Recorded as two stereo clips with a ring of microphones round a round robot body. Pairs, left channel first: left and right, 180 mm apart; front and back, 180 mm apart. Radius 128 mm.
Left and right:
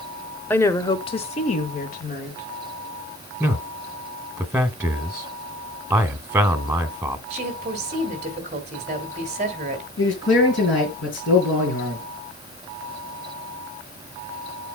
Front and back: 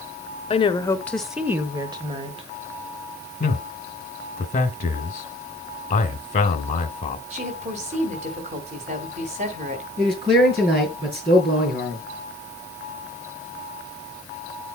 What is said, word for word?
I never hoped to see you here tonight. No. The fact is, I have found my father. She had foreseen the difficulties that would beset her at... He was clearing tonight, but still blowing hard.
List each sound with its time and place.
0.5 s a woman speaking: 15° left, 1.1 m; by 2.5 s 130° left, 1.8 m
3.4 s a man speaking: 10° right, 1.2 m
7.3 s a woman speaking: 135° right, 2 m
10.0 s a man speaking: 125° left, 4 m